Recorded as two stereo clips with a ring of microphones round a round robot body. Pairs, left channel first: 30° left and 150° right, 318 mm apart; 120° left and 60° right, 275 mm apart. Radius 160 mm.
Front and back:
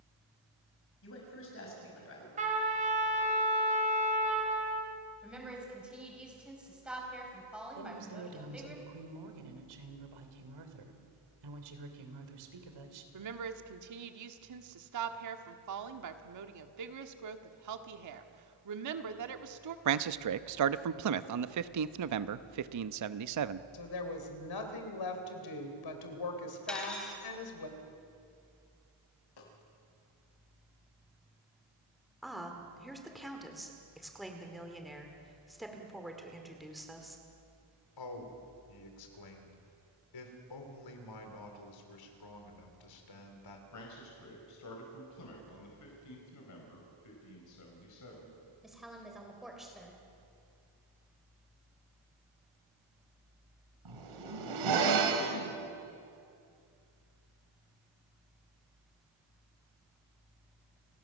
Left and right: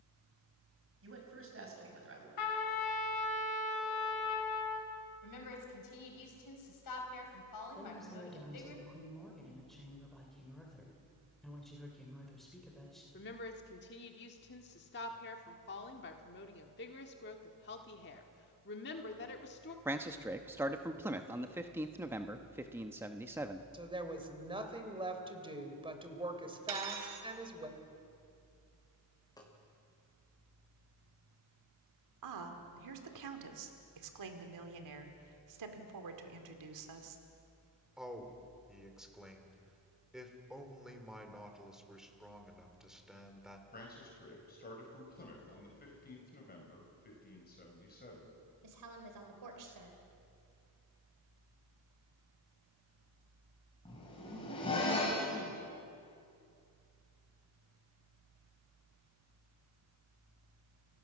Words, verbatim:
You went first asking me what driver was it. Remember its continued use tends to stop hair from falling by Edith restoring it vigor? With Queen Morgan in a chamber by King Arthur. And when she heard King Arthur speak of it, she... Remember its continued use tends to stop hair from falling by promoting a vigorous growth of healthy hair. Remember that it restored... Francis Drake started from Plymouth on the fifteenth of November, fifteen seventy-seven. So there was nothing left to do but to work as fast and as well... Ah, here's the Countess, exclaimed the millionaire, stepping forward to introduce us. Oh, he exclaimed, if only my Nautilus were strong enough to stand that... Francis Drake started from Plymouth on the fifteenth of November, fifteen seventy-seven. Miss Helen is on the porch, sir.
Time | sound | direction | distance
1.0 | a man speaking | 20° right | 6.5 m
2.4 | a trumpet | 140° left | 2.5 m
5.2 | a woman speaking | 125° left | 5 m
7.8 | a woman speaking | 150° right | 3 m
13.1 | a woman speaking | 175° left | 1.5 m
19.9 | a man speaking | 140° right | 0.8 m
23.7 | a woman speaking | 10° left | 3 m
26.7 | cutlery clinking | 55° right | 3 m
29.4 | a dropped coin | 45° left | 7 m
32.2 | a woman speaking | 60° right | 2 m
38.0 | a man speaking | 30° left | 3.5 m
43.7 | a man speaking | 65° left | 4.5 m
48.6 | a woman speaking | 60° right | 3 m
53.9 | a zipper | 165° right | 3 m